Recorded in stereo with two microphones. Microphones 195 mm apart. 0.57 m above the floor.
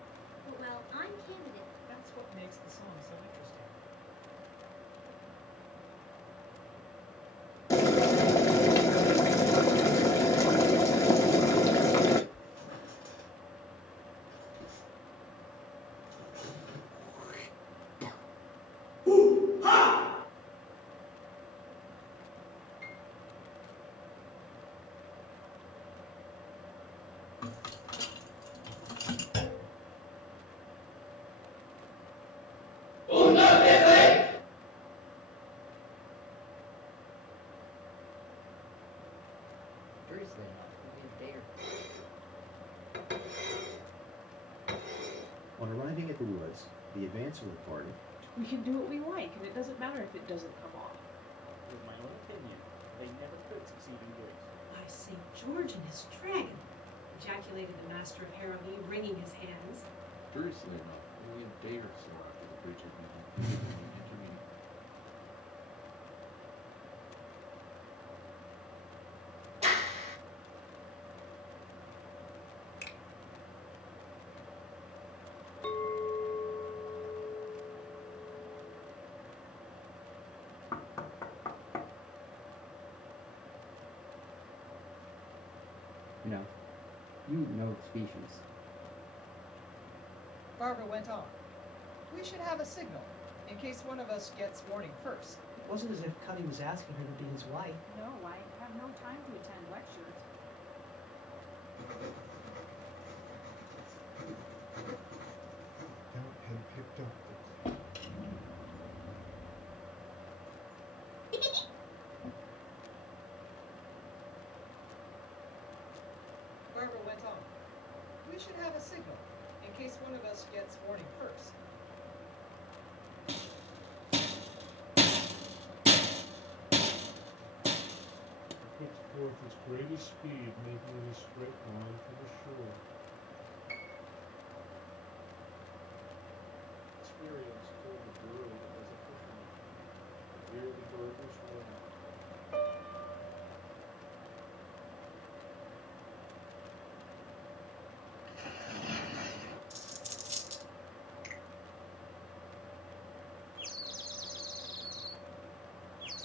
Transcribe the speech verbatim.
Well, I'm candidate. That's what makes the song so interesting. On arriving at the woods, the advance of the party... We can do what we like, and it doesn't matter if it doesn't come off. With my own opinion, they never could succeed in doing so. By Saint George and his dragon! Ejaculated the master of Harrowby, wringing his hands. Curiously enough, only a day or so after the bridge had been completed in the intervening. No. You know the species. Barbara went on. We should have a signal, in case one of us gets warning first. It wasn't as if Cuddy was asking her to be his wife. No, I have no time to attend lectures. Count had picked up the... Barbara went on. We should have a signal, in case one of us gets warning first. It puts forth its greatest speed, making it a straight line for the shore. Experience told the bird it was a fisherman, but here the bird was wrong.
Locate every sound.
0.5 s a woman speaking: 60° left (ahead or behind), 1.3 m
1.9 s a man speaking: 45° left (ahead or behind), 1.6 m
7.7 s boiling: 15° left (ahead or behind), 0.7 m
12.3 s a squeak: 90° right, 2.5 m
16.9 s throat clearing: 10° left (ahead or behind), 0.6 m
19.1 s a shout: 15° left (ahead or behind), 1.0 m
22.8 s a piano: 70° right (ahead or behind), 2.5 m
27.4 s a rattle: 20° left (ahead or behind), 0.7 m
29.3 s a clunk: 65° left (ahead or behind), 1.5 m
33.1 s a shout: 35° left (ahead or behind), 1.4 m
40.1 s a man speaking: 55° right (ahead or behind), 1.5 m
41.6 s dishes clattering: 60° right (ahead or behind), 3 m
45.6 s a man speaking: 35° right (ahead or behind), 0.8 m
48.4 s a woman speaking: 10° right (ahead or behind), 0.8 m
51.7 s a man speaking: 20° right (ahead or behind), 0.9 m
54.7 s a woman speaking: 60° right (ahead or behind), 3 m
60.3 s a man speaking: 30° left (ahead or behind), 1.1 m
63.4 s an explosion: 65° right (ahead or behind), 1.9 m
69.6 s a clap: 35° right (ahead or behind), 1.1 m
72.8 s a finger snap: 55° left (ahead or behind), 1.1 m
75.6 s a clink: 10° left (ahead or behind), 0.6 m
80.7 s knocking: 15° left (ahead or behind), 0.7 m
86.2 s a man speaking: 45° right (ahead or behind), 0.8 m
90.6 s a woman speaking: centre (ahead or behind), 1.0 m
95.6 s a man speaking: 40° right (ahead or behind), 1.4 m
97.9 s a woman speaking: 10° right (ahead or behind), 0.9 m
101.8 s writing: 85° right, 2.5 m
106.1 s a man speaking: 55° right (ahead or behind), 2 m
107.7 s a drawer: 40° left (ahead or behind), 1.0 m
111.3 s a giggle: 45° left (ahead or behind), 1.1 m
116.7 s a woman speaking: 60° left (ahead or behind), 1.4 m
123.3 s a rattle: 35° right (ahead or behind), 0.6 m
128.6 s a man speaking: 55° right (ahead or behind), 2 m
133.7 s a piano: 15° right (ahead or behind), 0.8 m
137.0 s a man speaking: 45° right (ahead or behind), 1.0 m
142.5 s a piano: 5° right (ahead or behind), 0.7 m
148.3 s tearing paper: 55° right (ahead or behind), 3 m
149.7 s a dropped coin: 35° right (ahead or behind), 0.6 m
151.2 s a finger snap: 60° right (ahead or behind), 2 m
153.6 s a bird: 50° right (ahead or behind), 0.6 m